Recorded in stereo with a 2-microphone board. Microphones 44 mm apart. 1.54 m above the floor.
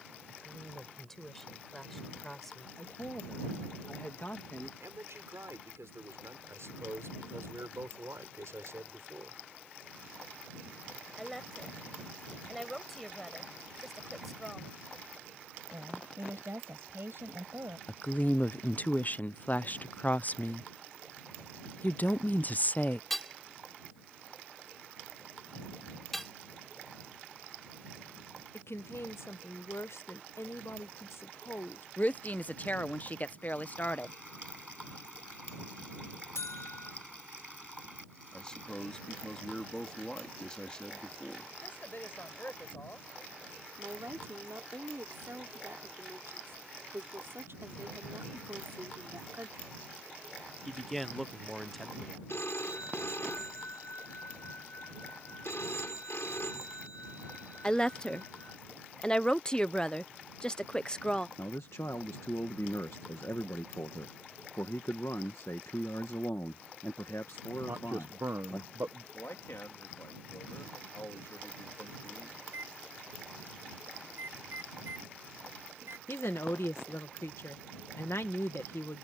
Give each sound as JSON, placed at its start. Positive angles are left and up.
{"t": 0.3, "sound": "a woman speaking", "side_deg": 5}
{"t": 2.8, "sound": "a man speaking", "side_deg": 45}
{"t": 4.8, "sound": "a man speaking", "side_deg": -90}
{"t": 6.5, "sound": "a man speaking", "side_deg": -80}
{"t": 11.2, "sound": "a woman speaking", "side_deg": 0}
{"t": 15.7, "sound": "a woman speaking", "side_deg": -60}
{"t": 17.9, "sound": "a woman speaking", "side_deg": 40}
{"t": 23.1, "sound": "hammering", "side_deg": 5}
{"t": 28.5, "sound": "a woman speaking", "side_deg": 70}
{"t": 32.0, "sound": "a woman speaking", "side_deg": 40}
{"t": 36.4, "sound": "a buzzer", "side_deg": 75}
{"t": 38.3, "sound": "a man speaking", "side_deg": 20}
{"t": 41.6, "sound": "a woman speaking", "side_deg": 50}
{"t": 43.8, "sound": "a woman speaking", "side_deg": -70}
{"t": 50.6, "sound": "a man speaking", "side_deg": 5}
{"t": 52.3, "sound": "a phone ringing", "side_deg": 65}
{"t": 57.6, "sound": "a woman speaking", "side_deg": 20}
{"t": 61.4, "sound": "a man speaking", "side_deg": 85}
{"t": 67.7, "sound": "a man speaking", "side_deg": -80}
{"t": 69.1, "sound": "a man speaking", "side_deg": 70}
{"t": 72.4, "sound": "a microwave", "side_deg": -75}
{"t": 76.1, "sound": "a woman speaking", "side_deg": 80}